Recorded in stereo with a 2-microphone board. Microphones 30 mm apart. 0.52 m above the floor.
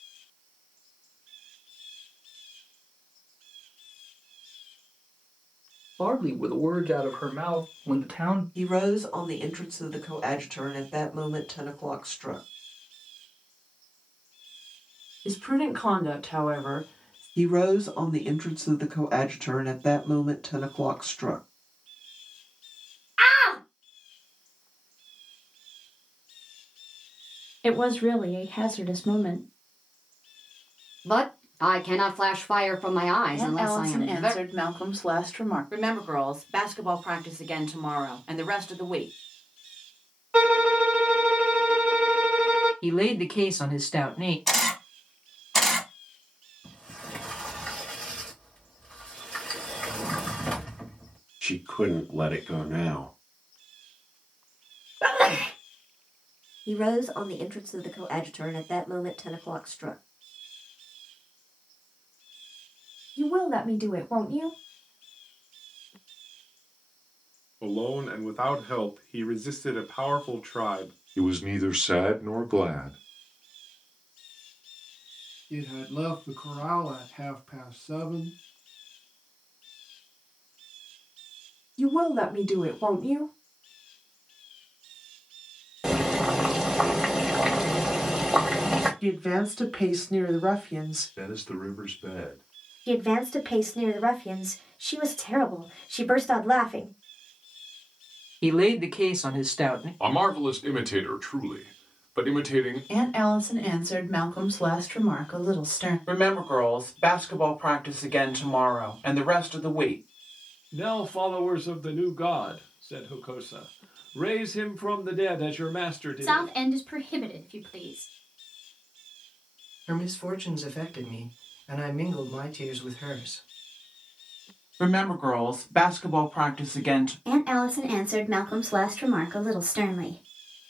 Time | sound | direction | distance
6.0 | a man speaking | 15° right (ahead or behind) | 0.8 m
8.6 | a woman speaking | 25° left (ahead or behind) | 1.8 m
15.2 | a woman speaking | 30° left (ahead or behind) | 1.8 m
17.4 | a woman speaking | 20° left (ahead or behind) | 0.8 m
23.2 | a shout | 10° right (ahead or behind) | 0.9 m
27.6 | a woman speaking | 40° left (ahead or behind) | 0.8 m
31.1 | a woman speaking | 20° left (ahead or behind) | 0.8 m
33.3 | a woman speaking | 45° left (ahead or behind) | 1.5 m
35.7 | a woman speaking | 25° right (ahead or behind) | 0.8 m
40.3 | a violin | 30° right (ahead or behind) | 1.1 m
42.8 | a woman speaking | 30° left (ahead or behind) | 0.8 m
44.5 | a camera shutter | 10° left (ahead or behind) | 0.9 m
46.6 | a sliding door | 35° left (ahead or behind) | 1.6 m
51.4 | a man speaking | 15° right (ahead or behind) | 0.7 m
55.0 | a sneeze | 25° right (ahead or behind) | 0.8 m
56.7 | a woman speaking | 35° left (ahead or behind) | 0.8 m
63.2 | a woman speaking | 55° left (ahead or behind) | 1.3 m
67.6 | a man speaking | 20° left (ahead or behind) | 0.7 m
71.2 | a man speaking | 25° right (ahead or behind) | 0.7 m
75.5 | a man speaking | 15° left (ahead or behind) | 1.3 m
81.8 | a woman speaking | 15° left (ahead or behind) | 0.9 m
85.8 | boiling | 10° right (ahead or behind) | 0.8 m
89.0 | a woman speaking | centre (ahead or behind) | 1.4 m
91.2 | a man speaking | 45° left (ahead or behind) | 1.8 m
92.9 | a woman speaking | 15° left (ahead or behind) | 1.2 m
98.4 | a woman speaking | 25° right (ahead or behind) | 0.7 m
100.0 | a man speaking | centre (ahead or behind) | 1.2 m
102.9 | a woman speaking | 55° left (ahead or behind) | 1.6 m
106.1 | a woman speaking | 55° left (ahead or behind) | 1.6 m
110.7 | a man speaking | 35° left (ahead or behind) | 0.8 m
116.2 | a woman speaking | 35° left (ahead or behind) | 1.1 m
119.9 | a man speaking | 20° left (ahead or behind) | 1.6 m
124.8 | a woman speaking | 30° left (ahead or behind) | 1.1 m
127.2 | a woman speaking | 35° right (ahead or behind) | 1.3 m